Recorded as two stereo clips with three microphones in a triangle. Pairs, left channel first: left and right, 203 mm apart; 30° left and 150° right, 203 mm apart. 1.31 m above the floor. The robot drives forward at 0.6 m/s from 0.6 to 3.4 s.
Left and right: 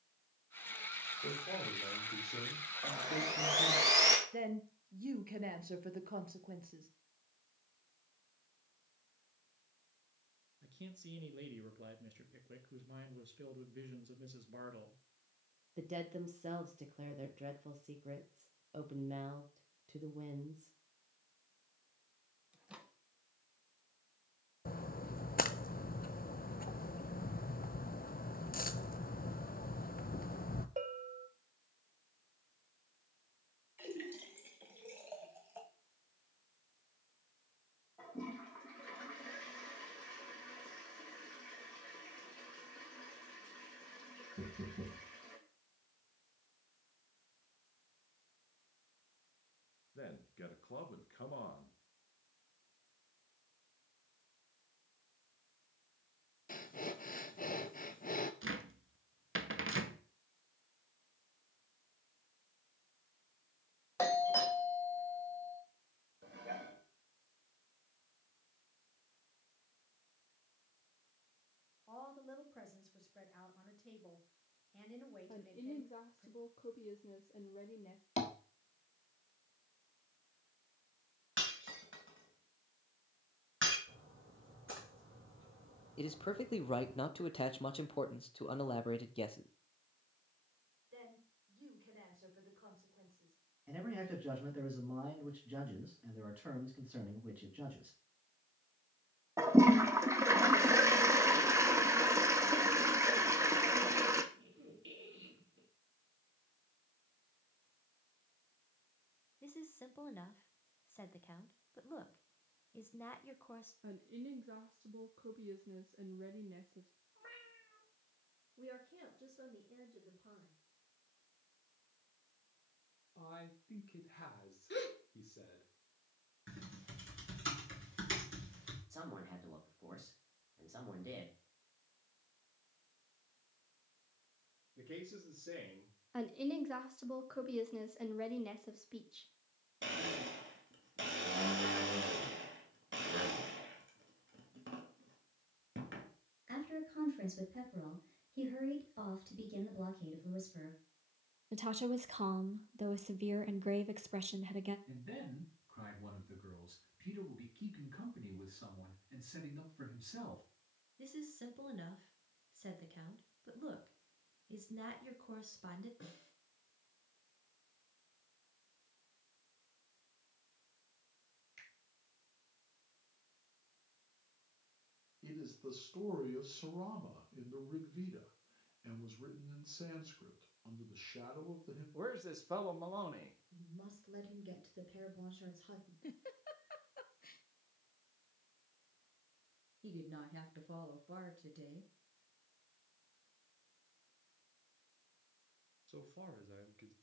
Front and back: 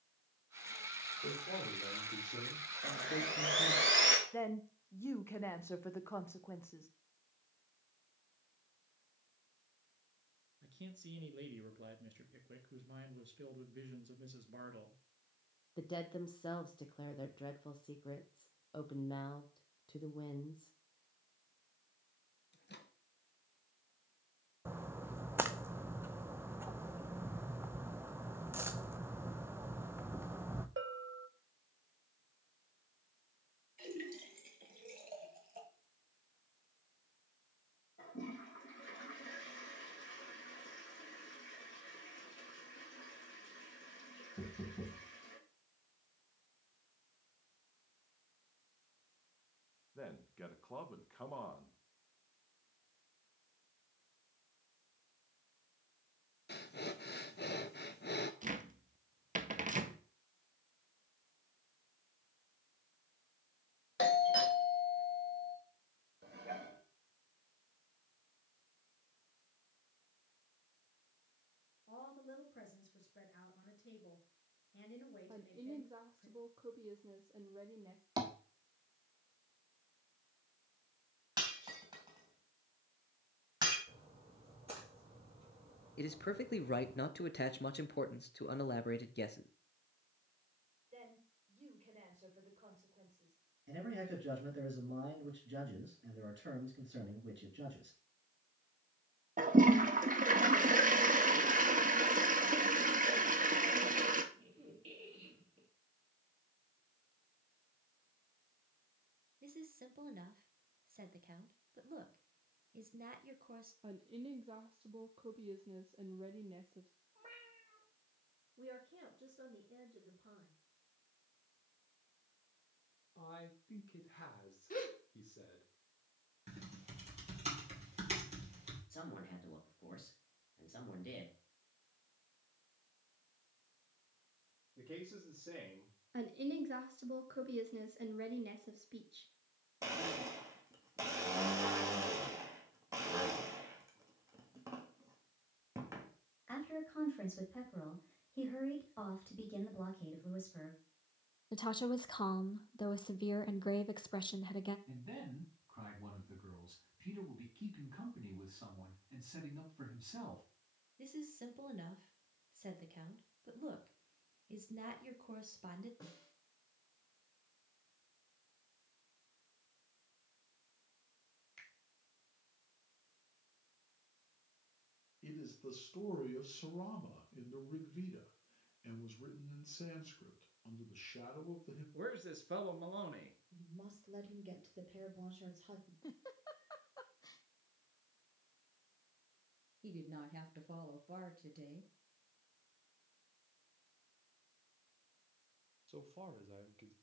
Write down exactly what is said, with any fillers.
Then you can answer for the consequences. I can't see any lady, replied Mister Pickwick, whose mind was filled with visions of Missus Bardell. The dead themselves declare their dreadful secrets, open-mouthed, to the winds. Then get a club and come on. All the little presents were spread out on a table, and in a way to An make inexhaustible copiousness and readiness. It is perfectly right not to attach much importance to unelaborated guesses. Then you can answer for the consequences. In every act of judgment there is a mind which judges, and there are terms concerning which it judges. This is simple enough, said the Count, but look, is not your course an inexhaustible copiousness and readiness of... We are camped just on the edge of the pine. I think it has, he said. Someone had to look, of course, and someone did. The case is the same. An inexhaustible copiousness and readiness of speech. After a conference with Pepperrell, he hurried off to begin the blockade of Louisbourg. Natasha was calm, though a severe and grave expression had again... And then, cried one of the girls, Peter will be keeping company with someone and setting up for himself. This is simple enough, said the Count, but look, is not your correspondent... It is the story of Sarama in the Rig Veda, and was written in Sanskrit under the shadow of the... Where's this fellow Maloney? We must let him get to the Père Blanchard's hut. He did not have to follow far today. So far as I am concerned.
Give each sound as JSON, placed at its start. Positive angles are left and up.
{"t": 1.2, "sound": "a man speaking", "azimuth_deg": 40, "distance_m": 2.5}
{"t": 2.8, "sound": "sawing", "azimuth_deg": -160, "distance_m": 1.6}
{"t": 4.3, "sound": "a woman speaking", "azimuth_deg": -50, "distance_m": 0.9}
{"t": 10.6, "sound": "a man speaking", "azimuth_deg": -120, "distance_m": 1.3}
{"t": 15.8, "sound": "a woman speaking", "azimuth_deg": -40, "distance_m": 0.8}
{"t": 22.5, "sound": "a microwave", "azimuth_deg": -5, "distance_m": 0.8}
{"t": 24.6, "sound": "a splash", "azimuth_deg": 135, "distance_m": 0.6}
{"t": 30.8, "sound": "a bell", "azimuth_deg": -145, "distance_m": 0.6}
{"t": 33.8, "sound": "a splash", "azimuth_deg": -165, "distance_m": 1.6}
{"t": 38.0, "sound": "a toilet flushing", "azimuth_deg": 5, "distance_m": 2.5}
{"t": 44.4, "sound": "knocking", "azimuth_deg": -45, "distance_m": 1.0}
{"t": 50.0, "sound": "a man speaking", "azimuth_deg": 115, "distance_m": 1.0}
{"t": 56.5, "sound": "breathing", "azimuth_deg": 50, "distance_m": 0.6}
{"t": 58.4, "sound": "a cupboard door", "azimuth_deg": -95, "distance_m": 0.7}
{"t": 64.0, "sound": "a doorbell", "azimuth_deg": 15, "distance_m": 1.4}
{"t": 66.2, "sound": "dishes clattering", "azimuth_deg": -115, "distance_m": 1.3}
{"t": 71.9, "sound": "a woman speaking", "azimuth_deg": 0, "distance_m": 2.5}
{"t": 75.3, "sound": "a woman speaking", "azimuth_deg": 145, "distance_m": 0.8}
{"t": 78.2, "sound": "tapping", "azimuth_deg": 145, "distance_m": 1.4}
{"t": 81.4, "sound": "breaking glass", "azimuth_deg": -80, "distance_m": 3.5}
{"t": 83.9, "sound": "a splash", "azimuth_deg": -90, "distance_m": 3.0}
{"t": 86.0, "sound": "a man speaking", "azimuth_deg": 35, "distance_m": 0.6}
{"t": 90.9, "sound": "a woman speaking", "azimuth_deg": -95, "distance_m": 3.5}
{"t": 93.7, "sound": "a man speaking", "azimuth_deg": -170, "distance_m": 3.0}
{"t": 99.4, "sound": "a toilet flushing", "azimuth_deg": -160, "distance_m": 0.8}
{"t": 104.3, "sound": "a squeak", "azimuth_deg": -90, "distance_m": 3.5}
{"t": 109.4, "sound": "a woman speaking", "azimuth_deg": 170, "distance_m": 1.0}
{"t": 113.8, "sound": "a woman speaking", "azimuth_deg": -85, "distance_m": 0.7}
{"t": 117.2, "sound": "a cat meowing", "azimuth_deg": -95, "distance_m": 2.5}
{"t": 118.6, "sound": "a woman speaking", "azimuth_deg": -120, "distance_m": 2.0}
{"t": 123.2, "sound": "a man speaking", "azimuth_deg": 55, "distance_m": 1.2}
{"t": 124.7, "sound": "a gasp", "azimuth_deg": 70, "distance_m": 1.4}
{"t": 126.5, "sound": "typing on a keyboard", "azimuth_deg": -95, "distance_m": 2.5}
{"t": 128.9, "sound": "a man speaking", "azimuth_deg": -15, "distance_m": 2.5}
{"t": 134.8, "sound": "a man speaking", "azimuth_deg": -80, "distance_m": 2.5}
{"t": 136.1, "sound": "a woman speaking", "azimuth_deg": -175, "distance_m": 1.4}
{"t": 139.8, "sound": "a blender", "azimuth_deg": -75, "distance_m": 1.5}
{"t": 146.5, "sound": "a woman speaking", "azimuth_deg": -50, "distance_m": 2.5}
{"t": 151.5, "sound": "a woman speaking", "azimuth_deg": -40, "distance_m": 0.7}
{"t": 154.9, "sound": "a man speaking", "azimuth_deg": -85, "distance_m": 3.5}
{"t": 161.0, "sound": "a woman speaking", "azimuth_deg": -100, "distance_m": 1.6}
{"t": 166.0, "sound": "a snare drum", "azimuth_deg": 100, "distance_m": 1.9}
{"t": 171.6, "sound": "a finger snap", "azimuth_deg": -55, "distance_m": 2.5}
{"t": 175.2, "sound": "a man speaking", "azimuth_deg": -25, "distance_m": 2.0}
{"t": 181.9, "sound": "a man speaking", "azimuth_deg": -165, "distance_m": 1.4}
{"t": 183.5, "sound": "a woman speaking", "azimuth_deg": -95, "distance_m": 3.0}
{"t": 186.0, "sound": "a giggle", "azimuth_deg": 95, "distance_m": 0.5}
{"t": 189.8, "sound": "a woman speaking", "azimuth_deg": -105, "distance_m": 1.4}
{"t": 195.9, "sound": "a man speaking", "azimuth_deg": -90, "distance_m": 1.2}